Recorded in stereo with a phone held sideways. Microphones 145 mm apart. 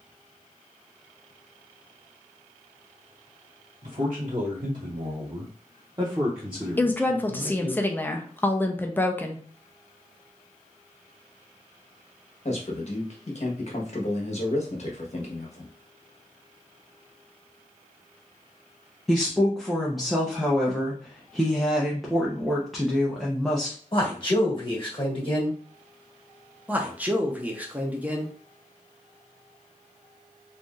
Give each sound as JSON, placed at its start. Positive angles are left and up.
{"t": 3.8, "sound": "a man speaking", "side_deg": -65, "distance_m": 1.6}
{"t": 6.8, "sound": "a woman speaking", "side_deg": 15, "distance_m": 0.5}
{"t": 12.4, "sound": "a man speaking", "side_deg": 50, "distance_m": 1.0}
{"t": 19.1, "sound": "a woman speaking", "side_deg": 0, "distance_m": 0.6}
{"t": 23.9, "sound": "a man speaking", "side_deg": 35, "distance_m": 1.4}
{"t": 26.7, "sound": "a man speaking", "side_deg": -10, "distance_m": 0.7}